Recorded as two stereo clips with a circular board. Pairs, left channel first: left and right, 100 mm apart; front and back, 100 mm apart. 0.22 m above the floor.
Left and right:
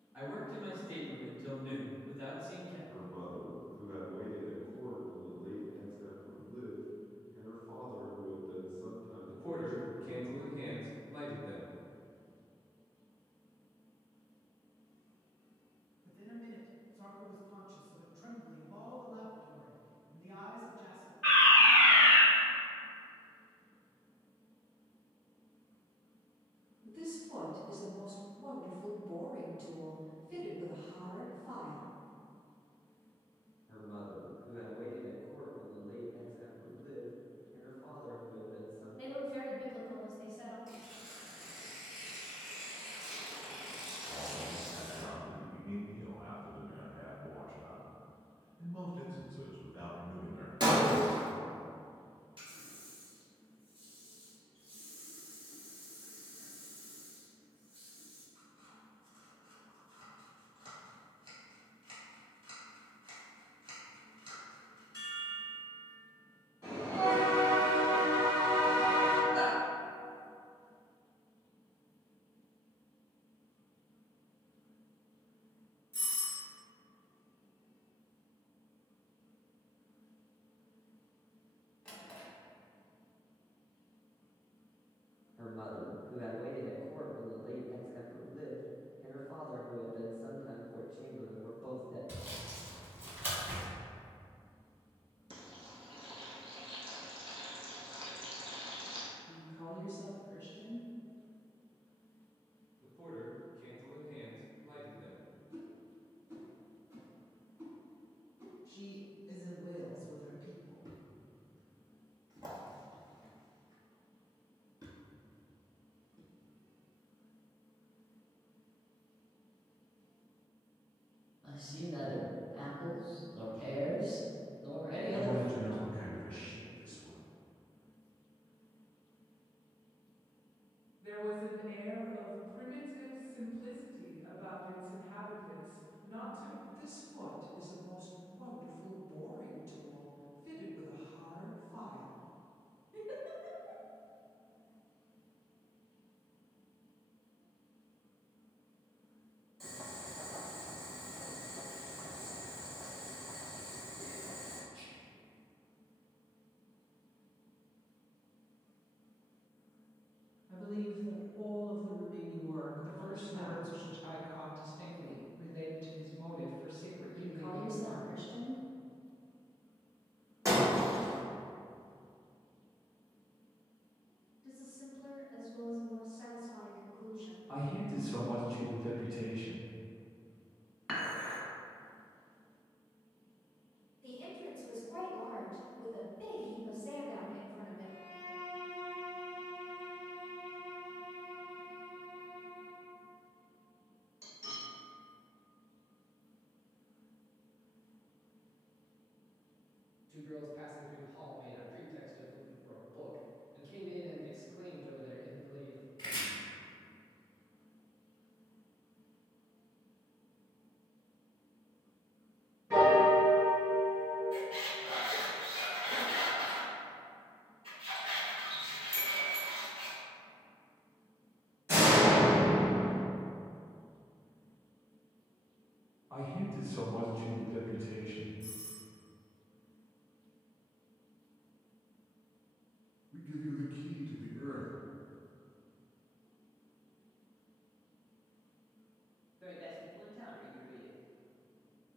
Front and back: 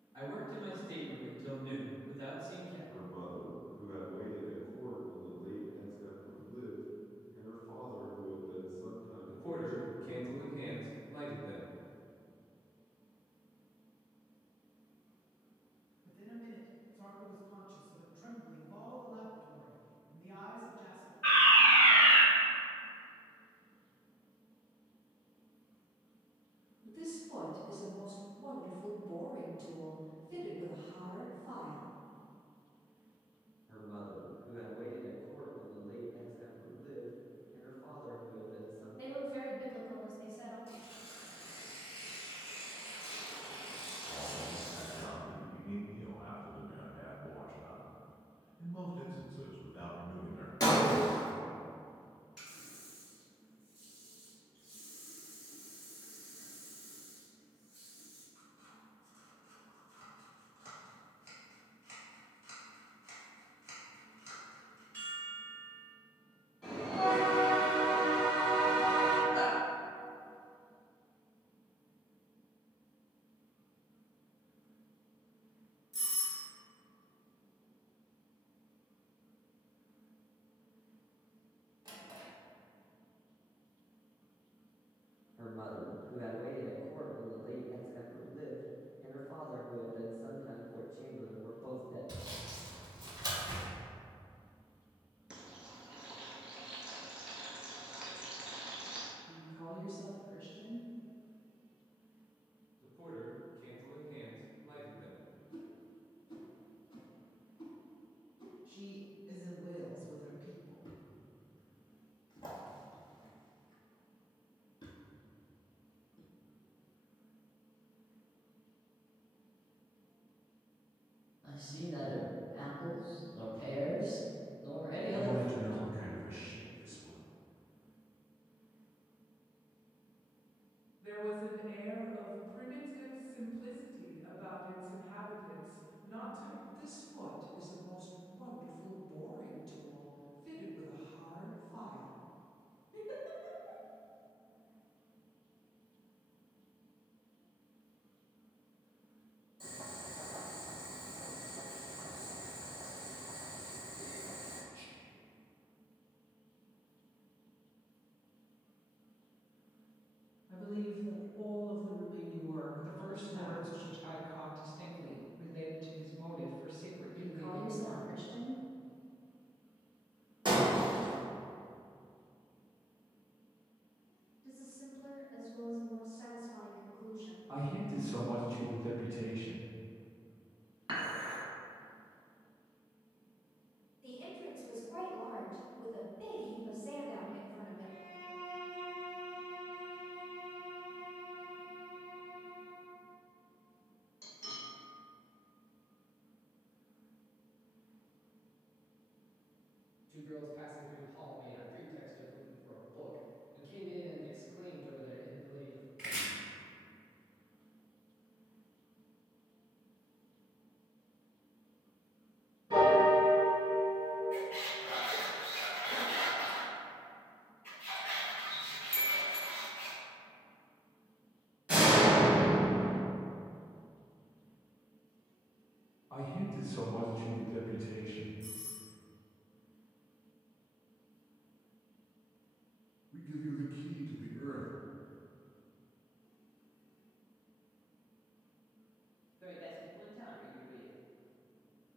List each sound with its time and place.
0.1 s a man speaking: 160° right, 1.7 m
2.9 s a man speaking: 20° right, 1.2 m
9.3 s a man speaking: 40° right, 1.2 m
16.0 s a man speaking: 65° right, 1.6 m
21.2 s a fire alarm: 10° right, 2.0 m
26.8 s a woman speaking: 155° right, 1.7 m
33.7 s a man speaking: 65° left, 1.0 m
39.0 s a woman speaking: 20° left, 1.3 m
40.7 s tearing paper: straight ahead, 0.7 m
44.0 s a man speaking: 50° right, 1.3 m
50.6 s breaking glass: 50° right, 0.7 m
52.4 s a running tap: 95° right, 1.5 m
58.4 s scissors: 115° right, 1.4 m
64.9 s a chime: 70° right, 1.5 m
66.6 s a bell: 80° right, 1.3 m
69.3 s a shout: 40° right, 1.5 m
75.9 s a doorbell: 90° right, 1.4 m
81.8 s a drawer: 165° left, 0.8 m
85.4 s a man speaking: 165° right, 1.2 m
92.1 s sawing: 150° right, 0.7 m
95.3 s frying: 100° right, 0.7 m
99.3 s a woman speaking: 55° left, 1.5 m
102.8 s a man speaking: 155° right, 1.9 m
105.5 s a whoosh: 30° right, 0.6 m
108.7 s a woman speaking: 115° left, 1.2 m
110.8 s a thud: 40° right, 0.6 m
121.4 s a man speaking: 15° right, 1.9 m
125.1 s a man speaking: 150° left, 1.1 m
131.0 s a woman speaking: 105° right, 1.9 m
136.6 s a woman speaking: 80° right, 1.7 m
142.9 s a giggle: 25° right, 0.9 m
149.6 s boiling: straight behind, 1.0 m
154.7 s whispering: 170° right, 1.5 m
160.5 s a woman speaking: 15° right, 1.6 m
162.8 s a woman speaking: 70° left, 1.6 m
167.1 s a woman speaking: 85° right, 1.5 m
170.4 s breaking glass: 145° right, 0.7 m
174.4 s a woman speaking: 15° right, 1.4 m
177.5 s a man speaking: 175° right, 1.1 m
180.9 s dishes clattering: straight behind, 1.2 m
184.0 s a woman speaking: 130° left, 1.5 m
187.8 s a violin: 95° right, 1.4 m
194.2 s cutlery clinking: 45° right, 0.7 m
200.1 s a man speaking: 130° right, 1.5 m
206.0 s chopping: 100° left, 0.9 m
212.7 s a piano: 150° right, 1.4 m
214.3 s a squeak: 70° right, 0.9 m
218.9 s a chime: 95° right, 1.4 m
221.7 s a door slam: 120° right, 0.7 m
226.1 s a man speaking: 40° right, 1.2 m
228.4 s a doorbell: 80° left, 1.5 m
233.1 s a man speaking: 150° right, 1.1 m
239.4 s a man speaking: 20° right, 1.0 m